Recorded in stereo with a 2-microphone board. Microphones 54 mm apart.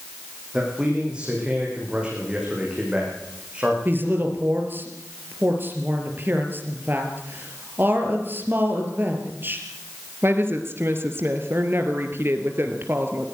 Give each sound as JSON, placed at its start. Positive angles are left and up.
{"t": 0.5, "sound": "a man speaking", "side_deg": -15, "distance_m": 9.5}
{"t": 3.9, "sound": "a man speaking", "side_deg": -40, "distance_m": 4.0}
{"t": 10.2, "sound": "a woman speaking", "side_deg": -45, "distance_m": 2.5}